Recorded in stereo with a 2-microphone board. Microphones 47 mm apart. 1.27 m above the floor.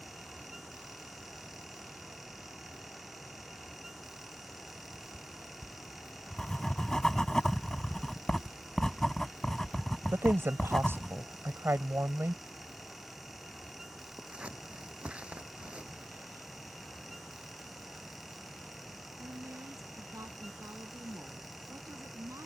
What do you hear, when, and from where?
4.9 s writing: 10° left (ahead or behind)
10.1 s a woman speaking: 50° right (ahead or behind)
14.2 s scissors: 20° right (ahead or behind)
19.2 s a woman speaking: 85° right